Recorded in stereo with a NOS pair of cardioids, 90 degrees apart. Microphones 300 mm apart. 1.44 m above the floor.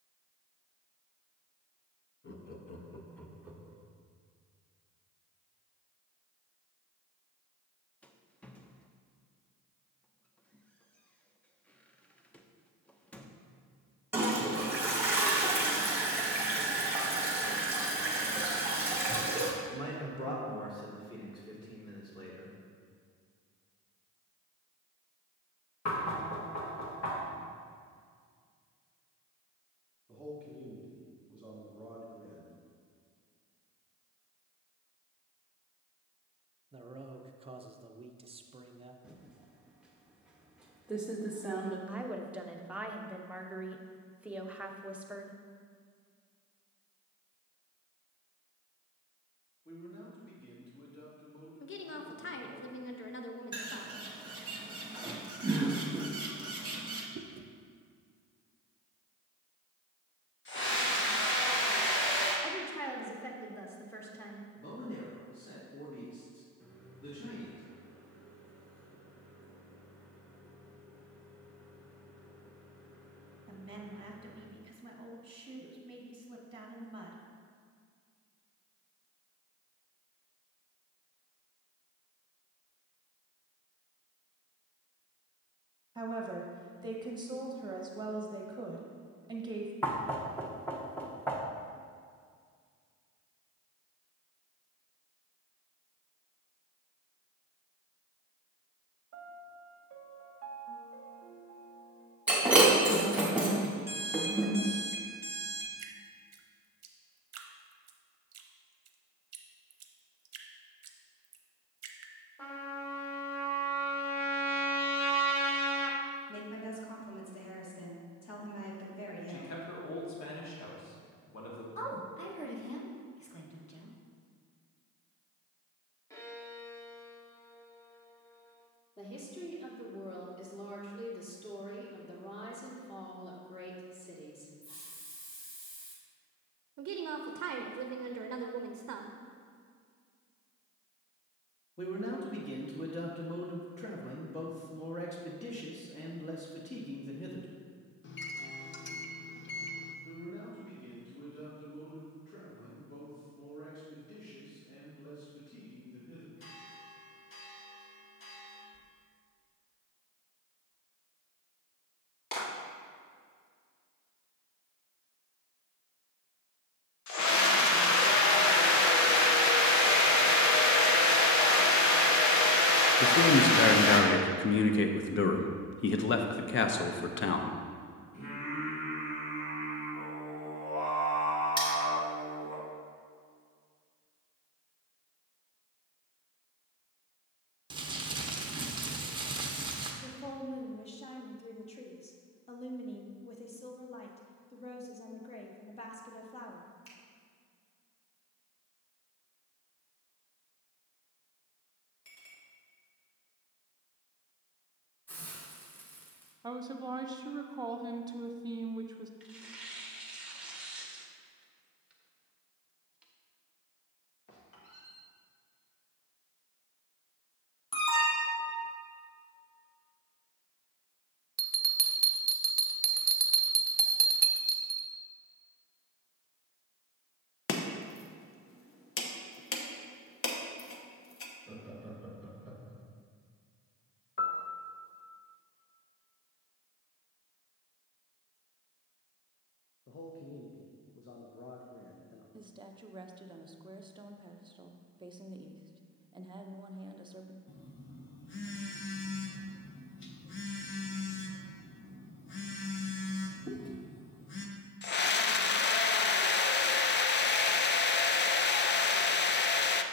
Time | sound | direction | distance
2.2 | laughter | 40° left | 0.9 m
8.0 | a rattle | 5° left | 0.5 m
14.1 | a toilet flushing | 5° right | 1.6 m
19.6 | a man speaking | 15° left | 2 m
25.9 | knocking | 60° left | 2.0 m
30.1 | a man speaking | 5° right | 2 m
36.7 | a man speaking | 20° right | 0.6 m
39.0 | typing on a keyboard | 5° right | 1.0 m
41.9 | a woman speaking | 5° right | 0.8 m
49.6 | a man speaking | 35° left | 2 m
51.6 | a woman speaking | 40° left | 0.8 m
53.5 | a bird | 15° right | 1.7 m
57.1 | chewing | 55° right | 0.5 m
60.5 | a scream | 40° left | 1.4 m
62.4 | a woman speaking | 10° left | 1.3 m
64.5 | a man speaking | 35° left | 2.5 m
66.6 | a microwave | 5° left | 1.5 m
73.5 | a woman speaking | 15° right | 1.4 m
86.0 | a woman speaking | 15° right | 1.2 m
89.8 | knocking | 5° left | 0.9 m
99.1 | a piano | 55° right | 0.8 m
102.3 | breaking glass | 5° right | 2 m
103.9 | an alarm clock | 10° right | 1.7 m
105.8 | dripping | 60° right | 0.7 m
112.4 | a trumpet | 5° left | 1.4 m
116.3 | a woman speaking | 55° left | 1.9 m
119.3 | a man speaking | 60° left | 1.5 m
121.8 | a woman speaking | 25° left | 1.4 m
126.1 | a violin | 10° left | 1.0 m
129.0 | a woman speaking | 20° left | 1.8 m
134.6 | a hiss | 15° left | 1.6 m
136.8 | a woman speaking | 70° right | 0.6 m
141.8 | a man speaking | 25° left | 1.2 m
148.0 | a microwave | 40° left | 0.6 m
150.0 | a man speaking | 50° left | 2 m
156.4 | a bell | 45° left | 1.7 m
158.7 | a whoosh | 40° right | 0.7 m
162.3 | a clap | 30° left | 2 m
167.1 | a scream | 70° left | 0.9 m
173.0 | a man speaking | 40° left | 0.6 m
178.1 | singing | 40° left | 2.5 m
181.6 | cutlery clinking | 15° left | 2 m
187.7 | crumpling | 15° right | 0.8 m
190.0 | a woman speaking | 20° left | 1.0 m
196.8 | a finger snap | 20° left | 1.7 m
202.1 | a clink | 65° left | 1.9 m
205.1 | a hiss | 5° left | 1.2 m
206.4 | a woman speaking | 15° right | 0.5 m
209.2 | tearing paper | 5° right | 1.1 m
214.3 | a squeak | 50° left | 1.6 m
217.7 | an alarm | 20° left | 1.5 m
221.4 | a bell | 30° right | 0.6 m
227.5 | chopping | 50° left | 0.8 m
231.5 | laughter | 5° right | 2.5 m
234.2 | a piano | 35° left | 0.7 m
239.9 | a man speaking | 45° left | 0.8 m
242.3 | a woman speaking | 15° right | 0.6 m
247.5 | a phone buzzing | 40° left | 0.9 m
253.5 | chewing | 15° left | 0.9 m
254.8 | a scream | 35° left | 0.6 m